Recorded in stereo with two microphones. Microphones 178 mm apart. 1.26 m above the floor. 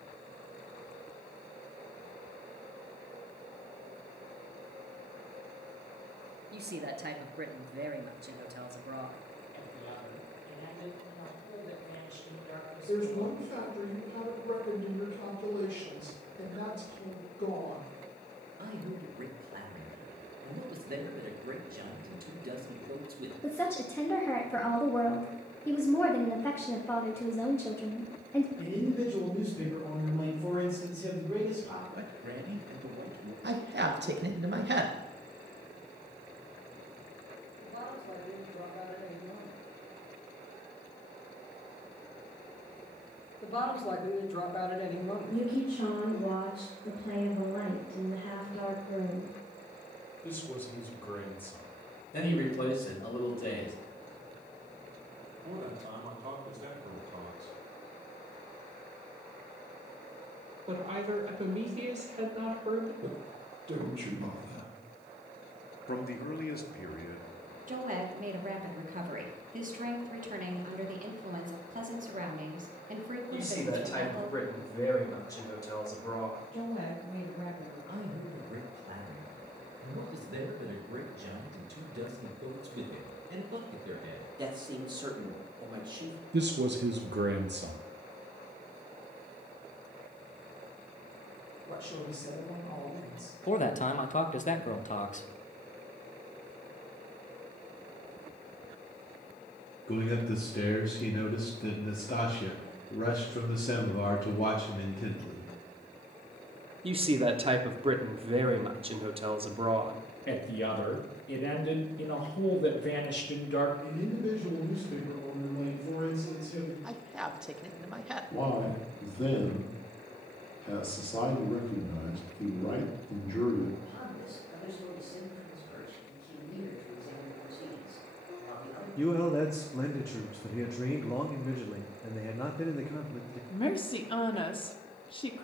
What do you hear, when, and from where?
6.5 s a man speaking: 65° right (ahead or behind), 0.7 m
9.5 s a man speaking: 80° left, 3.5 m
12.9 s a woman speaking: 75° left (ahead or behind), 3.5 m
18.6 s a man speaking: 55° right (ahead or behind), 1.2 m
23.4 s a woman speaking: 15° left (ahead or behind), 0.8 m
28.6 s a man speaking: 15° left (ahead or behind), 2.5 m
31.9 s a man speaking: 65° right (ahead or behind), 1.1 m
33.4 s a man speaking: 75° right (ahead or behind), 0.6 m
37.6 s a woman speaking: 70° left (ahead or behind), 4 m
43.4 s a woman speaking: 30° left (ahead or behind), 1.5 m
45.3 s a woman speaking: 60° left (ahead or behind), 3 m
50.2 s a man speaking: 10° left (ahead or behind), 1.6 m
52.1 s a man speaking: 55° left (ahead or behind), 2.5 m
55.4 s a man speaking: 40° right (ahead or behind), 1.3 m
60.7 s a woman speaking: 40° right (ahead or behind), 1.7 m
63.0 s a man speaking: 70° right (ahead or behind), 1.5 m
65.9 s a man speaking: 60° left (ahead or behind), 0.8 m
67.7 s a woman speaking: 50° right (ahead or behind), 1.2 m
73.3 s a man speaking: 20° left (ahead or behind), 2.0 m
76.5 s a woman speaking: 45° left (ahead or behind), 3.5 m
77.9 s a man speaking: 70° right (ahead or behind), 2 m
84.4 s a man speaking: 25° right (ahead or behind), 1.4 m
86.3 s a man speaking: 75° right (ahead or behind), 0.5 m
91.7 s a woman speaking: 75° left (ahead or behind), 3 m
93.5 s a man speaking: 45° left (ahead or behind), 0.6 m
99.9 s a man speaking: 50° left (ahead or behind), 1.0 m
106.8 s a man speaking: 30° right (ahead or behind), 0.6 m
110.3 s a man speaking: 80° left, 1.1 m
113.8 s a man speaking: 80° left, 3.5 m
116.8 s a man speaking: 5° right (ahead or behind), 0.6 m
118.3 s a man speaking: 30° left (ahead or behind), 1.7 m
123.8 s a man speaking: 65° left (ahead or behind), 3 m
129.0 s a man speaking: 15° left (ahead or behind), 0.6 m
133.5 s a woman speaking: 30° left (ahead or behind), 0.6 m